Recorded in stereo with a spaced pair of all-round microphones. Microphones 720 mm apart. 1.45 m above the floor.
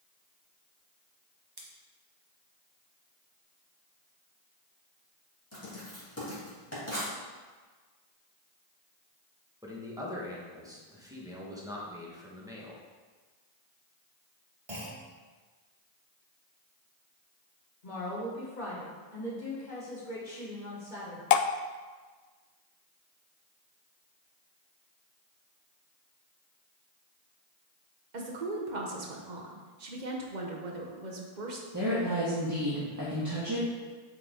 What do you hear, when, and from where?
1.6 s scissors: 35° right (ahead or behind), 1.3 m
5.5 s writing: 20° left (ahead or behind), 3 m
9.6 s a man speaking: 5° right (ahead or behind), 1.6 m
14.7 s a clunk: 50° right (ahead or behind), 1.8 m
17.8 s a woman speaking: 75° left (ahead or behind), 1.8 m
21.3 s dripping: 65° left (ahead or behind), 0.5 m
28.1 s a woman speaking: 80° right, 1.1 m
31.7 s a woman speaking: 25° right (ahead or behind), 1.7 m